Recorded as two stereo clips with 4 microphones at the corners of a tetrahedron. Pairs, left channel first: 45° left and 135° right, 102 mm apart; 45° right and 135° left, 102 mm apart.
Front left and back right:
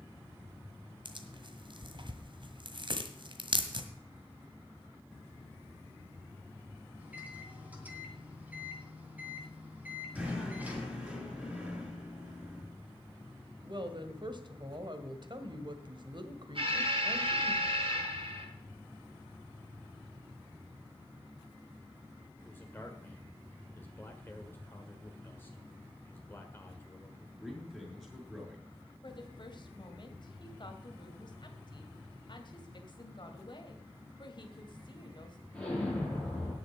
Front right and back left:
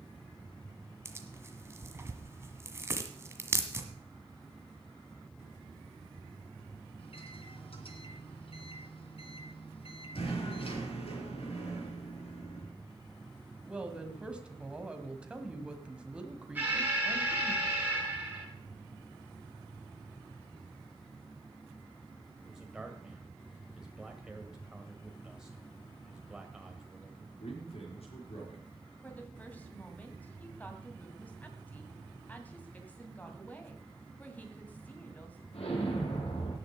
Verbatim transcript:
Well then, first of all, I will tell you what these little creatures are doing. It was a dark man. His black hair was powdered with dust. His black eyes were open. Green things were growing. For the first moment, he thought the room was empty, and his vixen got away, for he could see no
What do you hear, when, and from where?
1.1 s tearing paper: 165° right, 1.6 m
7.0 s a microwave: 60° right, 2.5 m
10.2 s knocking: 50° right, 5.5 m
13.6 s a woman speaking: 150° right, 1.7 m
16.6 s an alarm: 155° right, 6.5 m
22.4 s a man speaking: 65° left, 1.6 m
27.4 s a man speaking: 40° right, 6.5 m
29.0 s a woman speaking: 25° left, 2.5 m
35.5 s an explosion: 30° right, 8.5 m